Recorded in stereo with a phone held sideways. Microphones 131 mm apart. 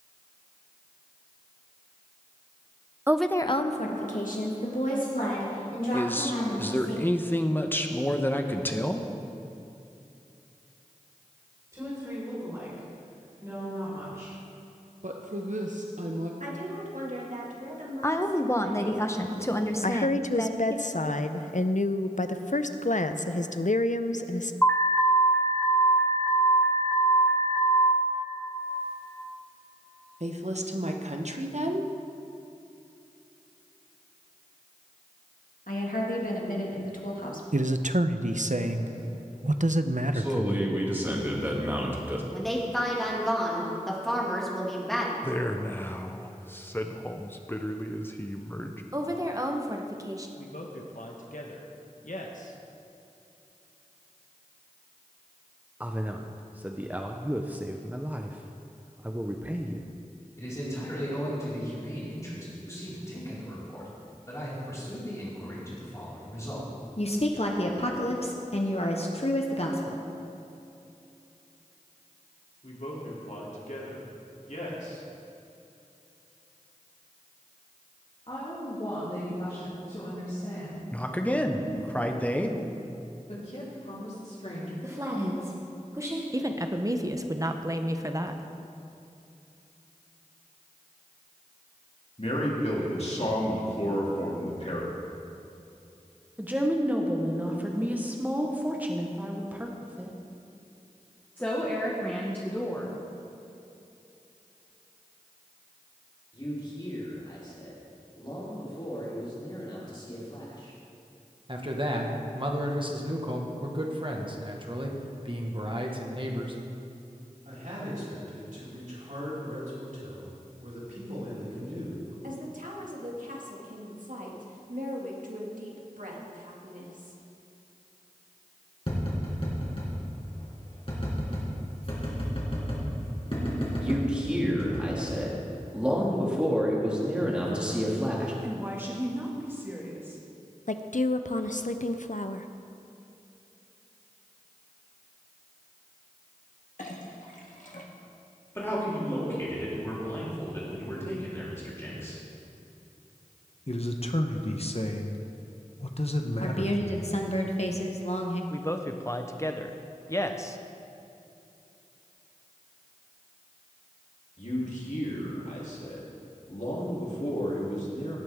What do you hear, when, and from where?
3.1 s a woman speaking: 20° right (ahead or behind), 0.6 m; by 6.9 s 85° left, 4.5 m
5.9 s a man speaking: 15° left (ahead or behind), 0.8 m
11.7 s a woman speaking: 20° right (ahead or behind), 4.5 m
15.0 s a woman speaking: 65° right (ahead or behind), 0.8 m
16.4 s a woman speaking: 70° right (ahead or behind), 2.0 m
18.0 s a woman speaking: 20° left (ahead or behind), 0.8 m
19.8 s a woman speaking: 65° left (ahead or behind), 0.5 m
24.6 s an alarm: 15° left (ahead or behind), 1.7 m
30.2 s a woman speaking: 55° right (ahead or behind), 1.0 m
35.7 s a woman speaking: 85° left, 1.9 m
37.5 s a man speaking: 65° right (ahead or behind), 0.6 m
40.1 s a man speaking: 15° right (ahead or behind), 1.7 m
42.3 s a woman speaking: centre (ahead or behind), 2 m
45.2 s a man speaking: 15° left (ahead or behind), 0.6 m
48.9 s a woman speaking: 25° right (ahead or behind), 1.0 m
50.4 s a man speaking: 70° left (ahead or behind), 1.1 m
55.8 s a man speaking: 10° right (ahead or behind), 0.6 m
60.4 s a man speaking: 25° left (ahead or behind), 4.5 m
67.0 s a woman speaking: 50° left (ahead or behind), 0.9 m
72.6 s a man speaking: 60° left (ahead or behind), 3 m
78.3 s a woman speaking: 40° left (ahead or behind), 2.5 m
80.9 s a man speaking: 10° left (ahead or behind), 0.9 m
83.3 s a woman speaking: 55° left (ahead or behind), 3.5 m
84.8 s a woman speaking: 20° right (ahead or behind), 1.2 m
86.3 s a woman speaking: 25° right (ahead or behind), 0.7 m
92.2 s a man speaking: 50° left (ahead or behind), 2.5 m
96.4 s a woman speaking: 10° right (ahead or behind), 1.1 m
101.4 s a woman speaking: 15° left (ahead or behind), 1.4 m
106.3 s a man speaking: 35° left (ahead or behind), 3.5 m
111.5 s a man speaking: 40° right (ahead or behind), 1.4 m
117.5 s a man speaking: 75° right (ahead or behind), 5 m
122.2 s a woman speaking: 75° right (ahead or behind), 2 m
128.9 s tapping: 45° left (ahead or behind), 3.5 m
133.8 s a man speaking: 10° right (ahead or behind), 2 m
138.4 s a woman speaking: 15° right (ahead or behind), 2.0 m
140.7 s a woman speaking: 70° left (ahead or behind), 0.5 m
146.8 s a clink: 70° left (ahead or behind), 1.4 m
148.6 s a man speaking: 20° left (ahead or behind), 3.5 m
153.7 s a man speaking: 50° left (ahead or behind), 0.8 m
156.4 s a woman speaking: 55° left (ahead or behind), 1.2 m
158.5 s a man speaking: 20° left (ahead or behind), 0.8 m
164.4 s a man speaking: 65° left (ahead or behind), 3 m